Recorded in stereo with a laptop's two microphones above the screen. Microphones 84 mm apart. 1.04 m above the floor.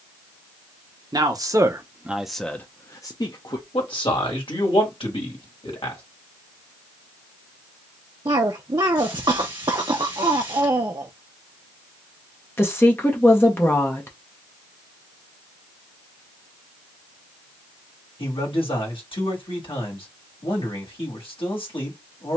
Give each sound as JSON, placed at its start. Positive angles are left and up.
{"t": 1.1, "sound": "a man speaking", "side_deg": -50, "distance_m": 0.8}
{"t": 3.7, "sound": "a man speaking", "side_deg": 80, "distance_m": 1.6}
{"t": 8.2, "sound": "a cough", "side_deg": -55, "distance_m": 0.5}
{"t": 12.6, "sound": "a woman speaking", "side_deg": 25, "distance_m": 0.7}
{"t": 18.2, "sound": "a man speaking", "side_deg": 85, "distance_m": 1.5}